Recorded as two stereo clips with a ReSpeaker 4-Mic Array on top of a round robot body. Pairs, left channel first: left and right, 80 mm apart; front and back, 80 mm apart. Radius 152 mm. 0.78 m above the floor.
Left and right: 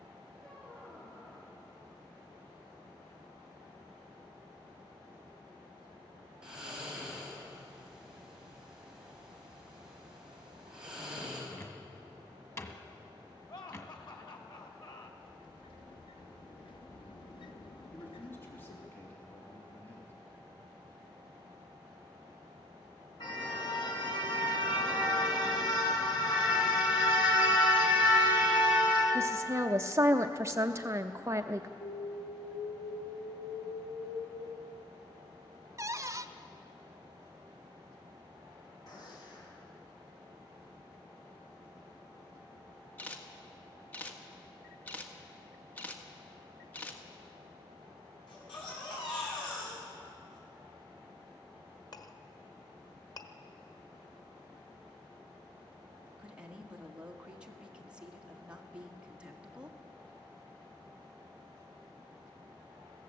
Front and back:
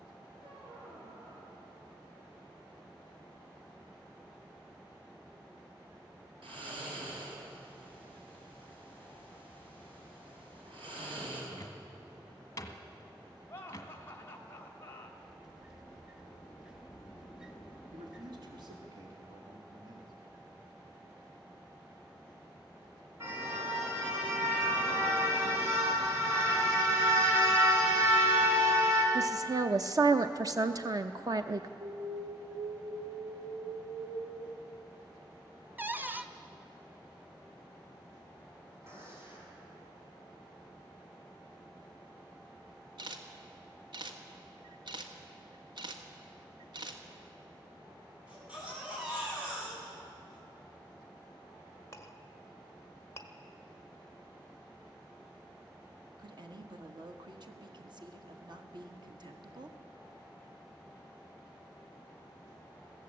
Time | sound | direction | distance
0.4 | a squeak | 170° left | 4 m
6.4 | snoring | 170° right | 5 m
11.5 | a cupboard door | 45° left | 1.8 m
13.5 | laughter | 60° left | 2.5 m
15.2 | a sliding door | 100° left | 1.2 m
17.9 | a man speaking | 155° left | 2.5 m
23.2 | a car horn | 120° left | 3.5 m
29.1 | a woman speaking | 145° right | 0.7 m
31.8 | an alarm | 120° left | 1.3 m
35.8 | a cupboard door | 120° right | 1.1 m
38.9 | a gunshot | 120° left | 3.5 m
43.0 | a camera shutter | 160° left | 1.7 m
48.3 | a baby crying | 105° left | 7 m
51.9 | a clink | 55° left | 1.3 m
56.2 | a woman speaking | 165° right | 1.8 m